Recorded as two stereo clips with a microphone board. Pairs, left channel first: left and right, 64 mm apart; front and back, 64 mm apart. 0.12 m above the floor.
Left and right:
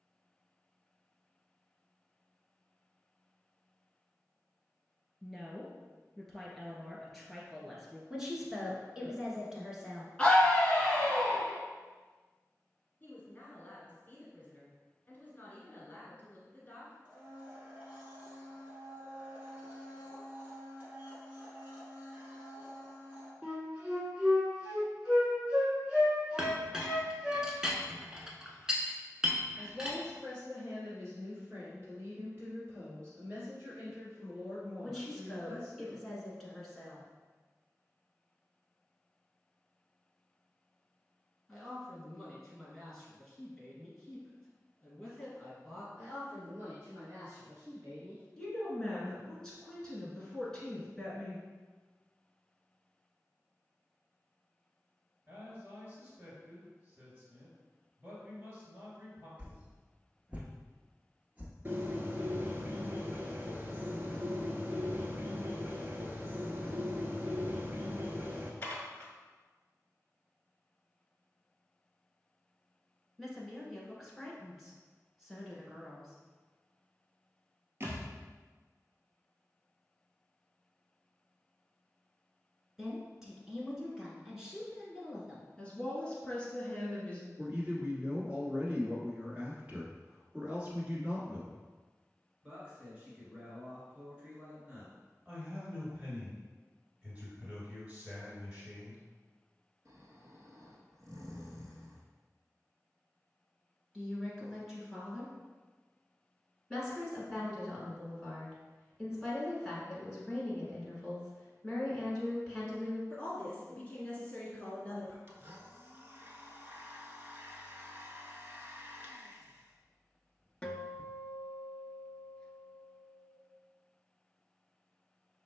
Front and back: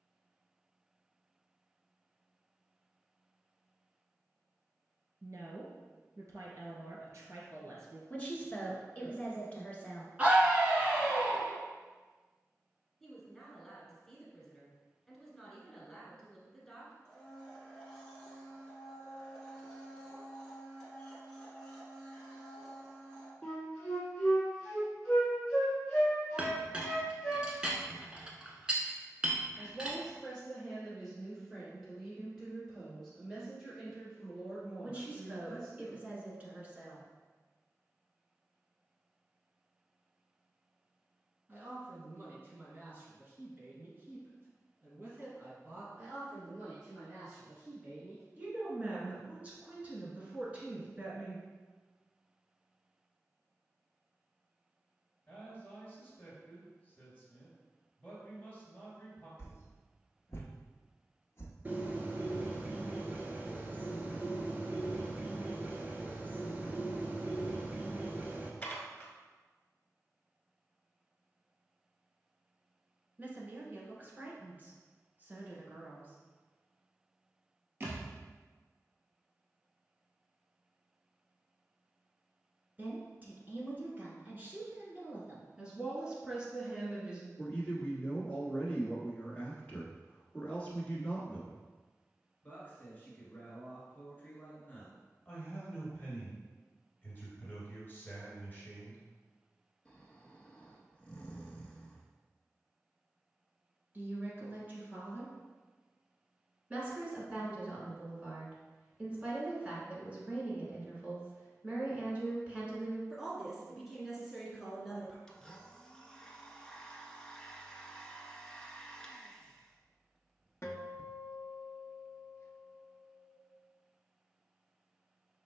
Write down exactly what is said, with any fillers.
No, replied Eleanor, a trifle less ruefully. When she spoke, it was as if to herself. He was not allowed to see the prisoner, and was not even allowed to look at the doctor. As Wallace pressed the hand of his new friend to leave him to repose, a messenger entered from Lord Mar. When she spoke, it was as if to herself. I offered the money to my master, but he bade me keep it. And with it I bought... I offered the money to my master, but he bade me... You know, ma'am, that Prince Quentin of the fourteenth bade me... As I suspected, said Smith, but we must not repine. Miss Amelia looks frightened. So do the girls. Then take aim with your gun and shoot in the middle of them. As Wallace pressed the hand of his... For either we know already what we are after, or else we do not know. Buck said she could rattle off poetry like none. I have no penny, answered Pinocchio, sad and ashamed. Do you recollect your father? Maskers abounded on the boulevard. In spite of the fact that it was raining at intervals, Merry Andrew, Pantaloon... For all this, it became necessary to call another...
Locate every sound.
5.2 s a woman speaking: 175° right, 2.0 m
8.1 s a woman speaking: 20° right, 1.1 m
10.2 s a scream: 145° left, 1.2 m
13.0 s a woman speaking: 75° left, 1.3 m
17.1 s a blender: 70° right, 1.3 m
23.4 s a flute: 55° right, 1.7 m
26.4 s a clink: 145° right, 0.7 m
29.6 s a woman speaking: 115° right, 1.9 m
34.8 s a woman speaking: 175° left, 1.2 m
41.5 s a man speaking: straight behind, 1.7 m
46.0 s a man speaking: 130° right, 1.9 m
48.4 s a woman speaking: 160° left, 1.4 m
55.3 s a man speaking: 45° right, 1.9 m
59.4 s a whoosh: 30° right, 0.9 m
61.6 s a bird: 130° right, 0.7 m
68.6 s dishes clattering: 45° left, 1.0 m
73.2 s a woman speaking: 175° right, 1.2 m
77.8 s a thud: 130° right, 1.3 m
82.8 s a woman speaking: 165° right, 1.2 m
85.6 s a woman speaking: 130° left, 1.2 m
87.4 s a man speaking: 45° right, 1.3 m
92.4 s a man speaking: 35° right, 1.8 m
95.2 s a man speaking: 35° right, 1.9 m
99.8 s snoring: 70° right, 0.9 m
103.9 s a woman speaking: 165° right, 1.4 m
106.7 s a woman speaking: 160° right, 1.5 m
113.1 s a woman speaking: 95° left, 1.3 m
115.3 s a blender: 70° right, 0.5 m
120.6 s a guitar: 25° left, 0.5 m